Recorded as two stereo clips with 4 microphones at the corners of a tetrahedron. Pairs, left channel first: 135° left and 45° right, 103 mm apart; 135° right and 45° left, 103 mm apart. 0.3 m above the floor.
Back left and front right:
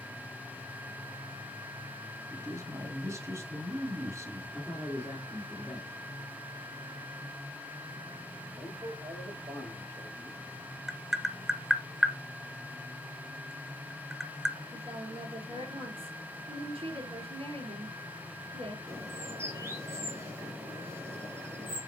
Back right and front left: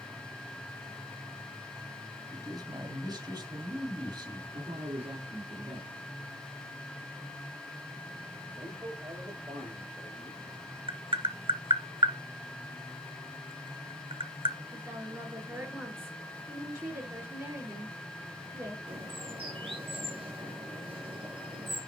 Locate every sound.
2.3 s a man speaking: 10° left, 2 m
4.5 s a man speaking: 35° left, 3 m
8.6 s a man speaking: 5° right, 6.5 m
10.9 s tapping: 40° left, 0.7 m
14.7 s a woman speaking: 20° right, 4 m
18.9 s a bird: 20° left, 3.5 m